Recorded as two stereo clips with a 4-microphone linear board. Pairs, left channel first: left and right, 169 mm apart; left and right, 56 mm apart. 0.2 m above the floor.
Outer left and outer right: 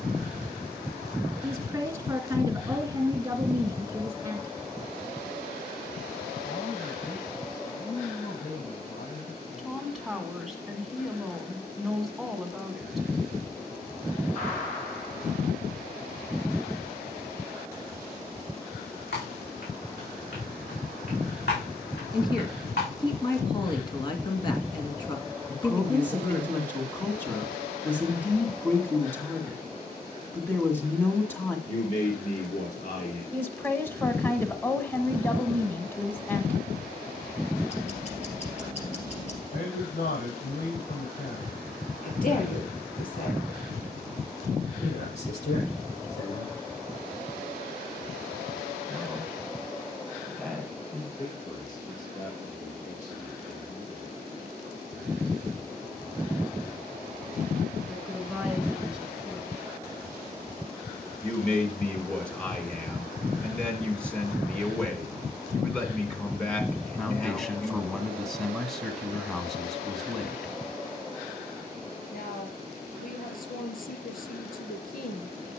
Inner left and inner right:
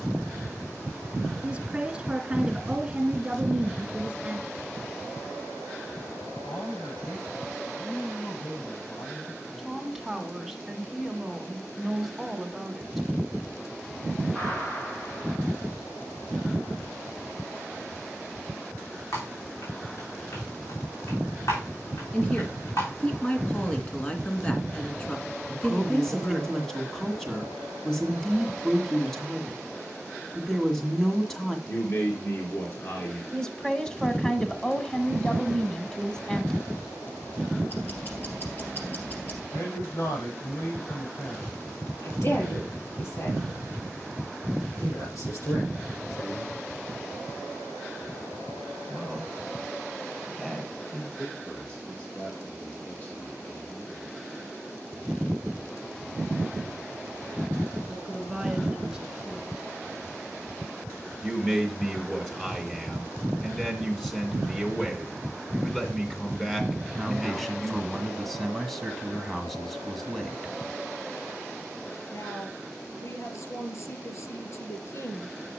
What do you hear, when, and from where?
1.4 s a woman speaking: 15° right (ahead or behind), 2.0 m
6.5 s a man speaking: 80° left, 7.5 m
9.6 s a woman speaking: centre (ahead or behind), 1.6 m
14.3 s a gunshot: 45° left (ahead or behind), 5 m
19.1 s typing on a keyboard: 80° left, 5 m
22.1 s a woman speaking: 25° left (ahead or behind), 1.8 m
25.5 s a woman speaking: 10° left (ahead or behind), 1.9 m
31.7 s a man speaking: 55° left (ahead or behind), 2.0 m
33.3 s a woman speaking: 15° left (ahead or behind), 1.1 m
37.7 s ticking: 40° left (ahead or behind), 3 m
39.5 s a man speaking: 80° left, 6.5 m
42.0 s a woman speaking: 55° left (ahead or behind), 6 m
44.8 s a man speaking: 75° left (ahead or behind), 5.5 m
48.9 s a man speaking: 10° left (ahead or behind), 4 m
51.2 s a man speaking: 45° left (ahead or behind), 3 m
57.9 s a woman speaking: 5° right (ahead or behind), 2.0 m
61.2 s a man speaking: 5° left (ahead or behind), 2.5 m
67.0 s a man speaking: 5° left (ahead or behind), 1.3 m
72.1 s a woman speaking: 60° left (ahead or behind), 3 m